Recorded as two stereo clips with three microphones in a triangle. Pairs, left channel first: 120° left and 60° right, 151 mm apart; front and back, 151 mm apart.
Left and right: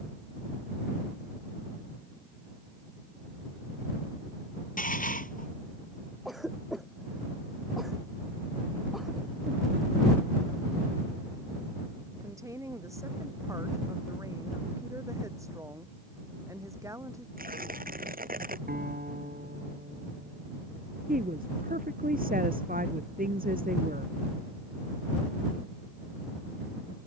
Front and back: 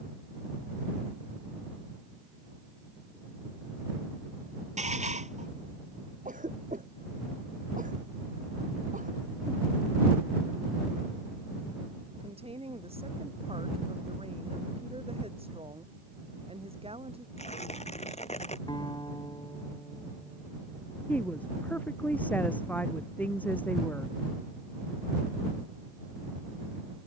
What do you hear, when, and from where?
4.8 s dishes clattering: 140° left
6.2 s a cough: 150° right
12.2 s a woman speaking: 130° right
17.4 s tearing paper: 45° right
18.7 s a guitar: 60° right
21.1 s a woman speaking: 80° right